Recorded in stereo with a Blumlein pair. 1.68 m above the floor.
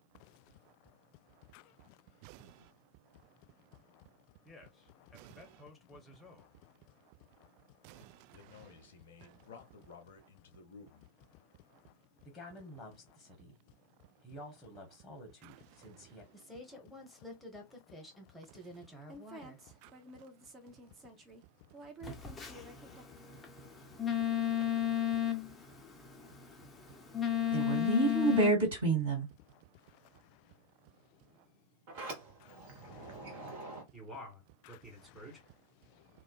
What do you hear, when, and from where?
4.5 s a man speaking: 10° left, 0.8 m
8.3 s a man speaking: 60° left, 0.7 m
12.2 s a woman speaking: 20° left, 0.8 m
16.3 s a woman speaking: straight ahead, 0.9 m
19.1 s a woman speaking: 25° right, 0.7 m
22.0 s a phone buzzing: 10° left, 0.6 m
27.5 s a woman speaking: 65° right, 1.6 m
31.9 s a sliding door: 45° right, 0.8 m
33.9 s a man speaking: 10° right, 1.4 m